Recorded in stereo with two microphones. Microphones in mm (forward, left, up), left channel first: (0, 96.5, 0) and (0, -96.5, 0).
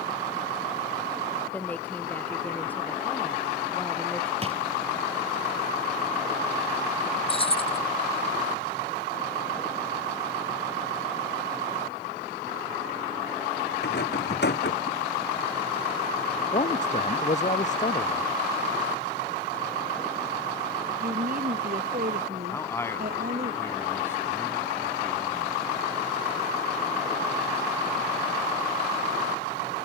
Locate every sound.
1.5 s a woman speaking: 10° left (ahead or behind)
4.4 s a drawer: 30° right (ahead or behind)
7.3 s keys jangling: 30° left (ahead or behind)
13.8 s a rattle: 65° left (ahead or behind)
16.5 s a man speaking: 40° left (ahead or behind)
21.0 s a woman speaking: 50° right (ahead or behind)
22.5 s a man speaking: 15° left (ahead or behind)